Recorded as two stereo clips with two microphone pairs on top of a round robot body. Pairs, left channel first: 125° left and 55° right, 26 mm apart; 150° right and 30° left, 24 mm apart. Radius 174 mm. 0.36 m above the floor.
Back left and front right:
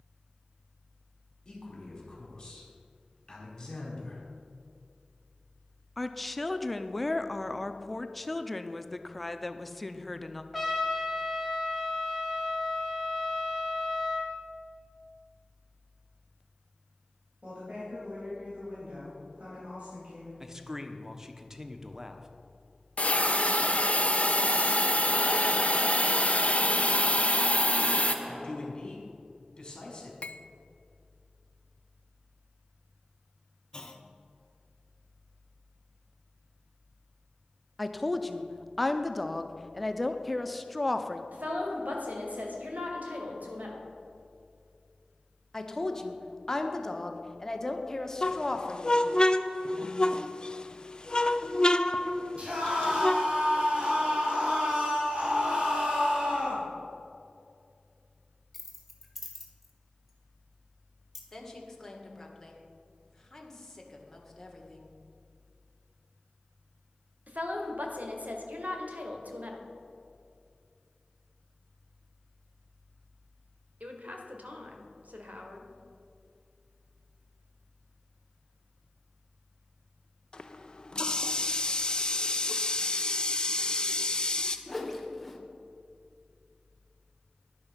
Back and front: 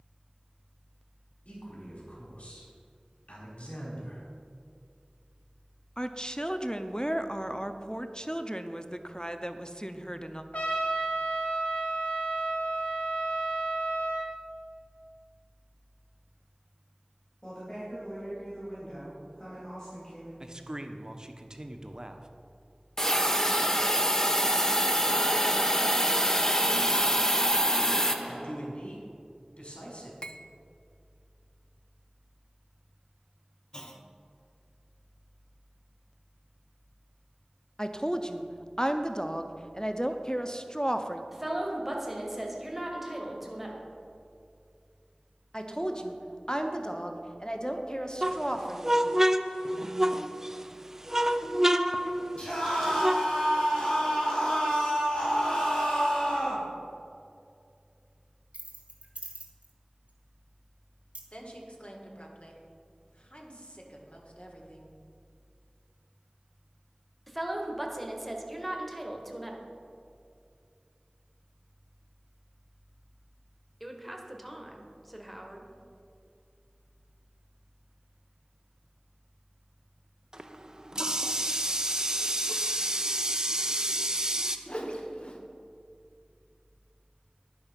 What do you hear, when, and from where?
1.4 s a man speaking: 170° right, 4.5 m
6.0 s a woman speaking: 170° right, 0.9 m
10.5 s a trumpet: 145° right, 2.0 m
17.4 s a woman speaking: 90° right, 4 m
20.4 s a man speaking: 15° left, 1.3 m
23.0 s a hiss: 140° left, 1.0 m
28.2 s a man speaking: 175° left, 4.5 m
30.2 s cutlery clinking: 155° left, 0.8 m
33.7 s a clunk: 160° left, 1.3 m
37.8 s a woman speaking: 170° right, 0.8 m
41.3 s a woman speaking: 50° right, 2.5 m
45.5 s a woman speaking: 170° left, 1.4 m
48.2 s a squeak: 90° left, 0.7 m
52.4 s a scream: 105° right, 3.5 m
58.5 s keys jangling: 30° left, 1.9 m
61.3 s a woman speaking: 165° right, 2 m
67.3 s a woman speaking: 65° right, 1.8 m
73.8 s a woman speaking: 60° right, 1.8 m
80.3 s a running tap: 80° left, 1.0 m
84.7 s a whoosh: 160° right, 1.5 m